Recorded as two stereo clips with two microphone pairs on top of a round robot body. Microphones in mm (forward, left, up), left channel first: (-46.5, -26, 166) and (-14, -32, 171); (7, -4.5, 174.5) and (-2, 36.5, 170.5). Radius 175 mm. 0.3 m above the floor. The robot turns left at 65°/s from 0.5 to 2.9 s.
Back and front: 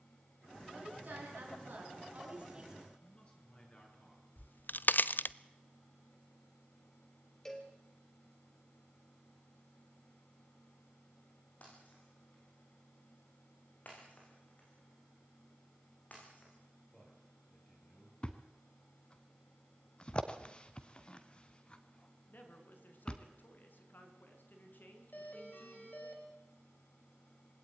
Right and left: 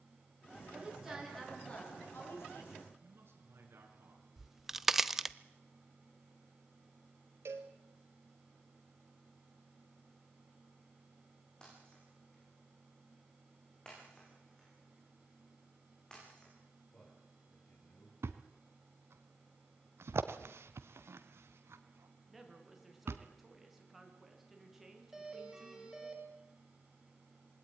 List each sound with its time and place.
0.7 s a woman speaking: 45° left, 8 m; by 2.9 s 95° right, 8 m
3.0 s a man speaking: 120° left, 6 m
4.4 s a crack: 175° right, 0.7 m
7.5 s a cowbell: 95° left, 2 m
11.6 s breaking glass: 150° right, 9.5 m
16.9 s a man speaking: 125° right, 9.5 m
18.2 s a thud: 110° left, 1.3 m
22.3 s a man speaking: 175° right, 4.5 m
25.1 s a doorbell: straight behind, 4.5 m